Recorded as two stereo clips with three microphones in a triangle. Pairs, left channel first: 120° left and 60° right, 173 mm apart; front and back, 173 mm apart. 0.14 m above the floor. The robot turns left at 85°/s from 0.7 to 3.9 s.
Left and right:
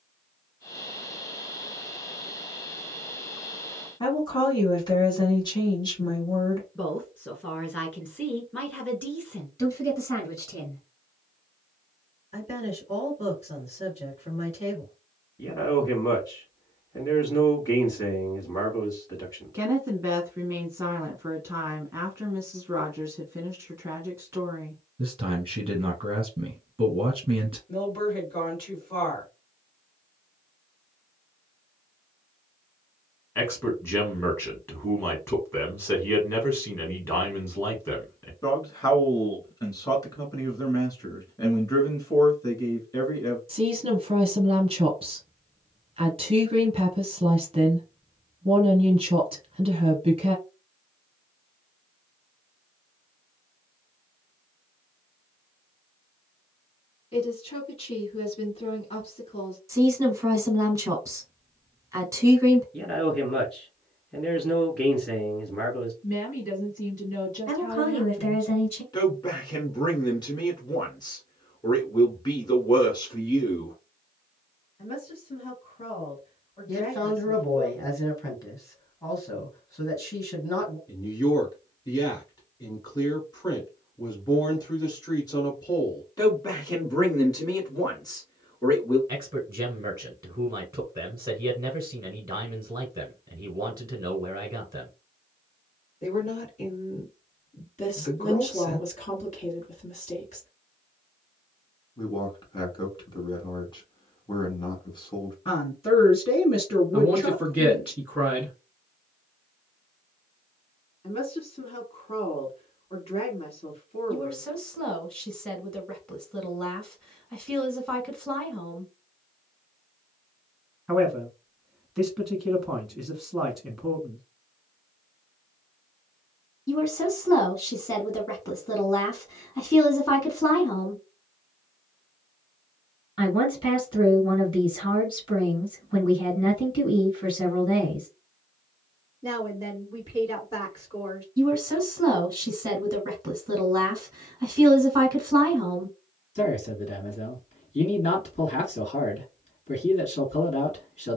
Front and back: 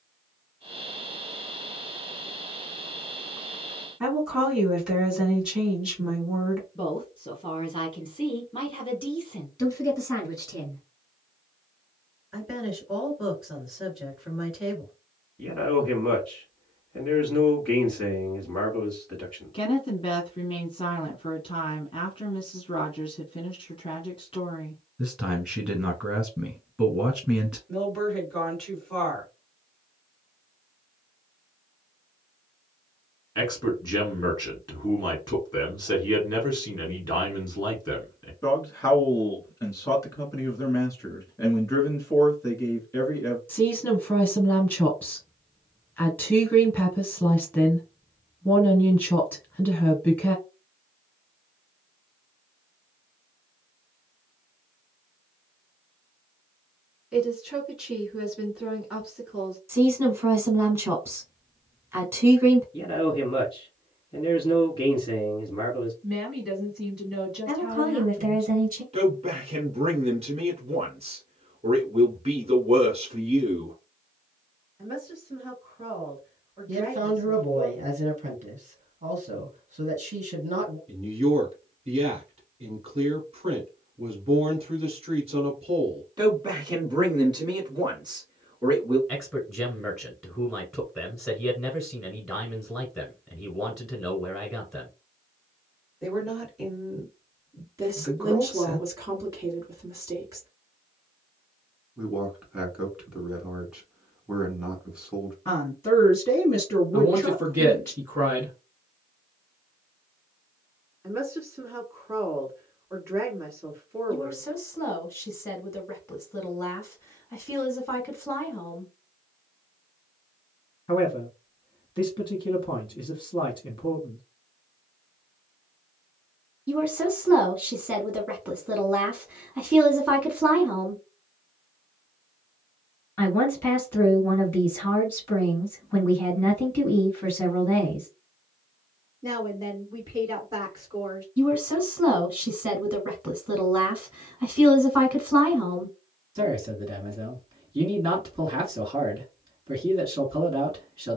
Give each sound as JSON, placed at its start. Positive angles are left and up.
{"t": 4.0, "sound": "a woman speaking", "azimuth_deg": 100, "distance_m": 1.4}
{"t": 6.8, "sound": "a woman speaking", "azimuth_deg": 45, "distance_m": 1.8}
{"t": 9.6, "sound": "a woman speaking", "azimuth_deg": 60, "distance_m": 1.5}
{"t": 12.3, "sound": "a woman speaking", "azimuth_deg": 95, "distance_m": 2.0}
{"t": 15.4, "sound": "a man speaking", "azimuth_deg": 80, "distance_m": 1.7}
{"t": 19.5, "sound": "a woman speaking", "azimuth_deg": 0, "distance_m": 1.1}
{"t": 25.0, "sound": "a man speaking", "azimuth_deg": -90, "distance_m": 1.2}
{"t": 27.7, "sound": "a woman speaking", "azimuth_deg": 85, "distance_m": 2.0}
{"t": 33.4, "sound": "a man speaking", "azimuth_deg": 55, "distance_m": 1.7}
{"t": 38.4, "sound": "a man speaking", "azimuth_deg": 65, "distance_m": 1.4}
{"t": 43.5, "sound": "a woman speaking", "azimuth_deg": -70, "distance_m": 1.3}
{"t": 57.1, "sound": "a woman speaking", "azimuth_deg": 95, "distance_m": 1.6}
{"t": 59.7, "sound": "a woman speaking", "azimuth_deg": -115, "distance_m": 1.2}
{"t": 62.7, "sound": "a man speaking", "azimuth_deg": 40, "distance_m": 1.8}
{"t": 66.0, "sound": "a woman speaking", "azimuth_deg": 100, "distance_m": 2.0}
{"t": 67.5, "sound": "a woman speaking", "azimuth_deg": 165, "distance_m": 1.6}
{"t": 68.9, "sound": "a man speaking", "azimuth_deg": 165, "distance_m": 1.3}
{"t": 74.8, "sound": "a woman speaking", "azimuth_deg": 135, "distance_m": 1.8}
{"t": 76.7, "sound": "a man speaking", "azimuth_deg": 180, "distance_m": 1.6}
{"t": 80.9, "sound": "a man speaking", "azimuth_deg": 165, "distance_m": 1.4}
{"t": 86.2, "sound": "a man speaking", "azimuth_deg": 155, "distance_m": 1.1}
{"t": 89.1, "sound": "a man speaking", "azimuth_deg": -90, "distance_m": 1.1}
{"t": 96.0, "sound": "a woman speaking", "azimuth_deg": 90, "distance_m": 1.7}
{"t": 97.8, "sound": "a woman speaking", "azimuth_deg": 120, "distance_m": 2.0}
{"t": 102.0, "sound": "a man speaking", "azimuth_deg": 105, "distance_m": 1.2}
{"t": 105.5, "sound": "a woman speaking", "azimuth_deg": 70, "distance_m": 1.9}
{"t": 106.9, "sound": "a man speaking", "azimuth_deg": -125, "distance_m": 1.8}
{"t": 111.0, "sound": "a woman speaking", "azimuth_deg": 120, "distance_m": 1.4}
{"t": 114.1, "sound": "a woman speaking", "azimuth_deg": 40, "distance_m": 1.1}
{"t": 120.9, "sound": "a man speaking", "azimuth_deg": 25, "distance_m": 1.3}
{"t": 126.7, "sound": "a woman speaking", "azimuth_deg": 115, "distance_m": 1.0}
{"t": 133.2, "sound": "a woman speaking", "azimuth_deg": 75, "distance_m": 2.0}
{"t": 139.2, "sound": "a woman speaking", "azimuth_deg": 140, "distance_m": 1.5}
{"t": 141.4, "sound": "a woman speaking", "azimuth_deg": -105, "distance_m": 1.2}
{"t": 146.3, "sound": "a man speaking", "azimuth_deg": 130, "distance_m": 1.9}